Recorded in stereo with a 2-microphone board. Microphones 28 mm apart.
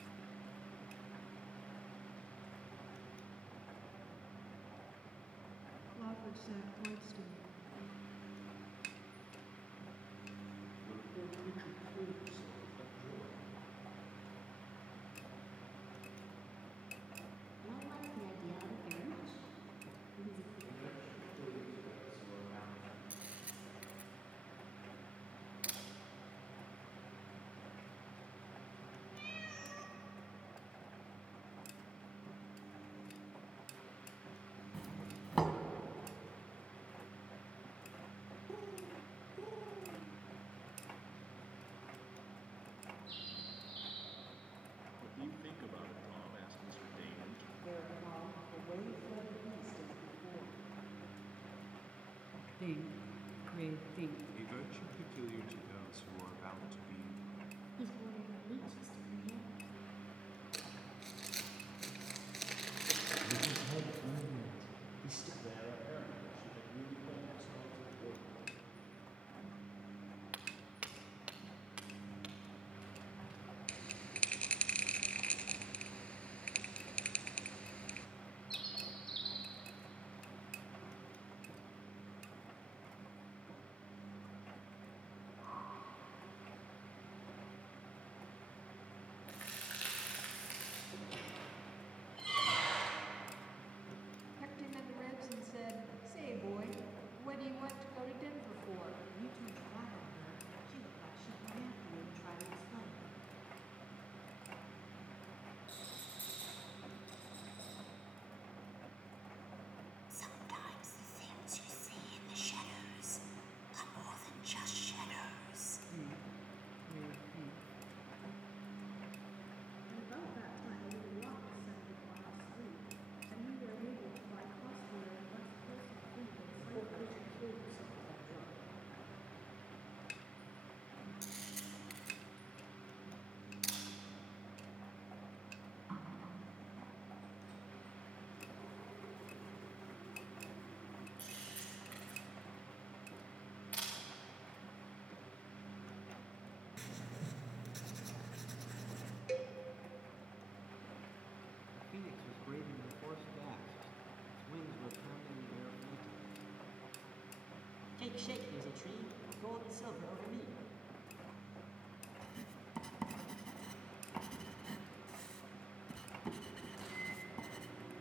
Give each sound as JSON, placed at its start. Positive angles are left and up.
{"t": 6.0, "sound": "a woman speaking", "side_deg": 45, "distance_m": 2.5}
{"t": 10.9, "sound": "a man speaking", "side_deg": 40, "distance_m": 3.0}
{"t": 17.6, "sound": "a woman speaking", "side_deg": 20, "distance_m": 2.0}
{"t": 20.6, "sound": "a man speaking", "side_deg": 35, "distance_m": 9.0}
{"t": 23.1, "sound": "a camera shutter", "side_deg": -60, "distance_m": 1.8}
{"t": 29.1, "sound": "a cat meowing", "side_deg": 30, "distance_m": 2.5}
{"t": 34.7, "sound": "a doorbell", "side_deg": -5, "distance_m": 1.5}
{"t": 38.5, "sound": "a bird", "side_deg": -5, "distance_m": 0.7}
{"t": 43.1, "sound": "a bird", "side_deg": 70, "distance_m": 4.0}
{"t": 45.0, "sound": "a man speaking", "side_deg": -55, "distance_m": 2.0}
{"t": 47.6, "sound": "a woman speaking", "side_deg": 40, "distance_m": 5.5}
{"t": 52.6, "sound": "a woman speaking", "side_deg": 10, "distance_m": 1.5}
{"t": 54.4, "sound": "a man speaking", "side_deg": 40, "distance_m": 1.6}
{"t": 57.8, "sound": "a woman speaking", "side_deg": -25, "distance_m": 2.0}
{"t": 60.5, "sound": "crumpling", "side_deg": 10, "distance_m": 2.0}
{"t": 63.2, "sound": "a man speaking", "side_deg": -35, "distance_m": 1.6}
{"t": 65.4, "sound": "a man speaking", "side_deg": 60, "distance_m": 6.0}
{"t": 70.3, "sound": "footsteps", "side_deg": -80, "distance_m": 1.2}
{"t": 73.7, "sound": "a bell", "side_deg": 50, "distance_m": 0.7}
{"t": 78.5, "sound": "a bird", "side_deg": 25, "distance_m": 2.5}
{"t": 85.4, "sound": "a whoosh", "side_deg": 10, "distance_m": 7.5}
{"t": 89.3, "sound": "a crack", "side_deg": 85, "distance_m": 6.0}
{"t": 90.9, "sound": "a squeak", "side_deg": 25, "distance_m": 4.0}
{"t": 94.4, "sound": "a woman speaking", "side_deg": -20, "distance_m": 1.5}
{"t": 99.1, "sound": "a man speaking", "side_deg": 20, "distance_m": 1.9}
{"t": 105.7, "sound": "a rattle", "side_deg": 80, "distance_m": 8.0}
{"t": 110.1, "sound": "whispering", "side_deg": -5, "distance_m": 1.1}
{"t": 115.9, "sound": "a woman speaking", "side_deg": -30, "distance_m": 1.7}
{"t": 119.9, "sound": "a woman speaking", "side_deg": 65, "distance_m": 2.0}
{"t": 126.5, "sound": "a man speaking", "side_deg": 65, "distance_m": 6.5}
{"t": 131.2, "sound": "a camera shutter", "side_deg": 10, "distance_m": 3.0}
{"t": 135.9, "sound": "a running tap", "side_deg": -25, "distance_m": 1.0}
{"t": 141.2, "sound": "a camera shutter", "side_deg": 80, "distance_m": 7.0}
{"t": 146.8, "sound": "writing", "side_deg": -5, "distance_m": 2.0}
{"t": 149.3, "sound": "a cowbell", "side_deg": -10, "distance_m": 2.0}
{"t": 151.8, "sound": "a man speaking", "side_deg": -45, "distance_m": 1.4}
{"t": 158.0, "sound": "a man speaking", "side_deg": -30, "distance_m": 1.8}
{"t": 162.2, "sound": "writing", "side_deg": 25, "distance_m": 1.6}
{"t": 166.7, "sound": "a microwave", "side_deg": -20, "distance_m": 10.0}